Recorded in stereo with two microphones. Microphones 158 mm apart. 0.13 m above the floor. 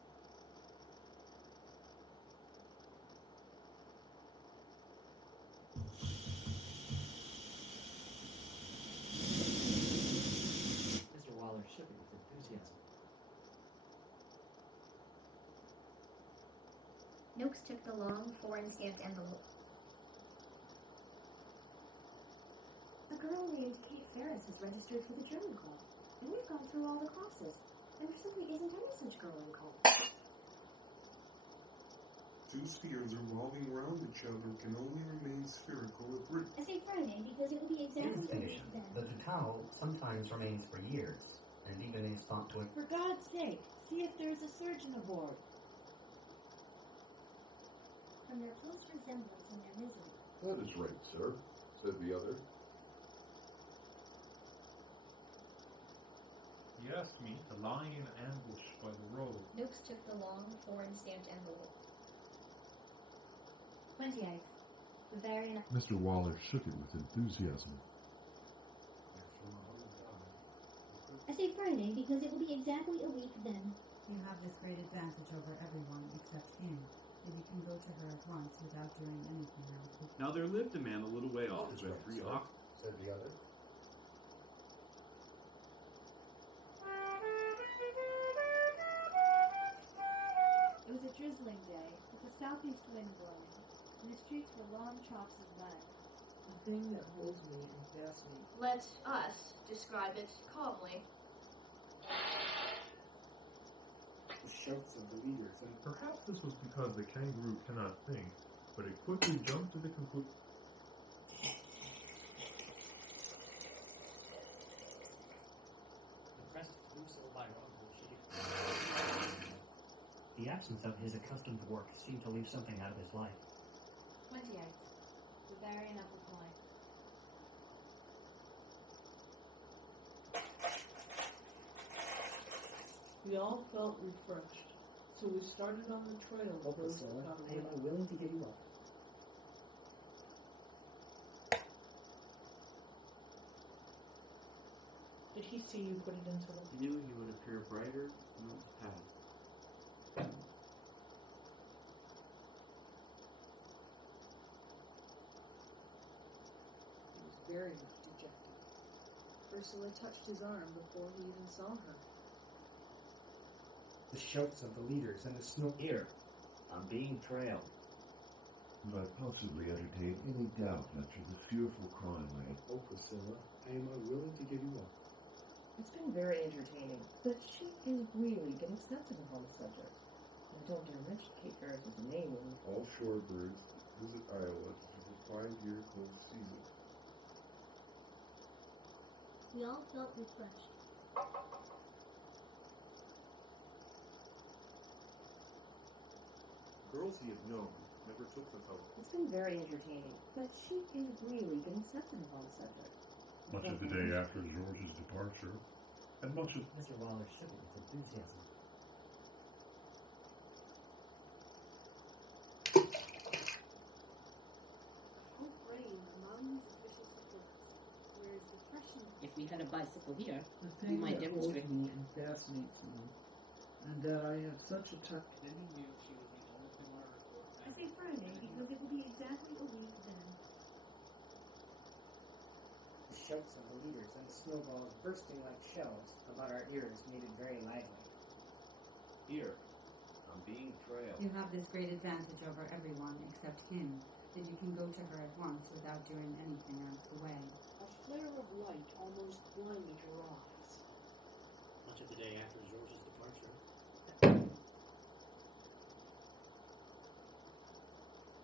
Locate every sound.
5.8 s a hiss: 45° right (ahead or behind), 0.7 m
11.1 s a man speaking: 35° right (ahead or behind), 1.4 m
17.4 s a woman speaking: 10° right (ahead or behind), 1.1 m
23.1 s a woman speaking: 15° right (ahead or behind), 1.1 m
29.8 s breaking glass: 30° right (ahead or behind), 2.5 m
32.5 s a man speaking: 25° right (ahead or behind), 1.8 m
36.6 s a woman speaking: 45° right (ahead or behind), 3 m
38.0 s a man speaking: 55° right (ahead or behind), 3.5 m
42.8 s a woman speaking: 45° right (ahead or behind), 1.7 m
48.3 s a woman speaking: 35° right (ahead or behind), 2 m
50.4 s a man speaking: 40° right (ahead or behind), 2.5 m
56.8 s a man speaking: 10° right (ahead or behind), 1.4 m
59.5 s a woman speaking: 30° right (ahead or behind), 2.5 m
64.0 s a woman speaking: 30° right (ahead or behind), 1.7 m
65.7 s a man speaking: 30° left (ahead or behind), 1.4 m
69.1 s a man speaking: 40° right (ahead or behind), 2.5 m
71.3 s a woman speaking: 45° right (ahead or behind), 2 m
74.1 s a woman speaking: 15° left (ahead or behind), 1.6 m
80.2 s a man speaking: centre (ahead or behind), 1.2 m
81.5 s a man speaking: 40° right (ahead or behind), 3.5 m
86.8 s a flute: 70° right (ahead or behind), 1.7 m
90.9 s a woman speaking: 35° right (ahead or behind), 3 m
96.5 s a woman speaking: 15° right (ahead or behind), 1.4 m
98.5 s a woman speaking: 5° right (ahead or behind), 1.3 m
102.0 s dishes clattering: 45° right (ahead or behind), 3 m
104.4 s a man speaking: 45° right (ahead or behind), 2 m
105.8 s a man speaking: 10° left (ahead or behind), 1.5 m
109.2 s crumpling: 60° right (ahead or behind), 2.5 m
111.3 s a hiss: 30° right (ahead or behind), 2.0 m
116.4 s a man speaking: 35° right (ahead or behind), 3.5 m
118.3 s a sliding door: 5° left (ahead or behind), 1.1 m
120.4 s a man speaking: 55° right (ahead or behind), 3 m
124.3 s a woman speaking: 35° right (ahead or behind), 2.5 m
130.3 s cutlery clinking: 50° right (ahead or behind), 2.5 m
133.2 s a woman speaking: 35° right (ahead or behind), 2.5 m
136.6 s a man speaking: 25° right (ahead or behind), 1.6 m
141.5 s tapping: 5° left (ahead or behind), 0.6 m
145.3 s a woman speaking: 40° right (ahead or behind), 2.5 m
146.7 s a man speaking: 10° right (ahead or behind), 1.7 m
150.2 s a thud: 50° right (ahead or behind), 2.5 m
157.2 s a woman speaking: 25° right (ahead or behind), 1.2 m
164.1 s a man speaking: 5° right (ahead or behind), 1.3 m
165.8 s a man speaking: 55° right (ahead or behind), 3 m
168.8 s a man speaking: 10° right (ahead or behind), 1.2 m
172.7 s a man speaking: 30° right (ahead or behind), 1.6 m
175.8 s a woman speaking: 25° right (ahead or behind), 3 m
182.6 s a man speaking: 30° right (ahead or behind), 1.9 m
189.5 s a woman speaking: 30° left (ahead or behind), 1.2 m
191.2 s tapping: 45° right (ahead or behind), 3 m
196.8 s a man speaking: 20° right (ahead or behind), 1.1 m
199.0 s a woman speaking: 55° right (ahead or behind), 2 m
203.5 s a man speaking: 10° right (ahead or behind), 1.5 m
206.7 s a man speaking: 35° right (ahead or behind), 1.9 m
212.7 s a splash: 75° left (ahead or behind), 0.5 m
215.2 s a woman speaking: 30° right (ahead or behind), 1.4 m
219.2 s a woman speaking: 10° right (ahead or behind), 1.9 m
220.6 s a woman speaking: 10° right (ahead or behind), 1.6 m
225.3 s a man speaking: 30° right (ahead or behind), 2.5 m
227.6 s a woman speaking: 15° right (ahead or behind), 1.2 m
233.1 s a man speaking: 25° right (ahead or behind), 1.5 m
239.3 s a man speaking: 20° right (ahead or behind), 2.5 m
241.2 s a woman speaking: 25° right (ahead or behind), 1.3 m
247.8 s a woman speaking: 40° right (ahead or behind), 3 m
251.9 s a man speaking: 35° right (ahead or behind), 1.3 m
254.2 s a thud: 5° right (ahead or behind), 0.6 m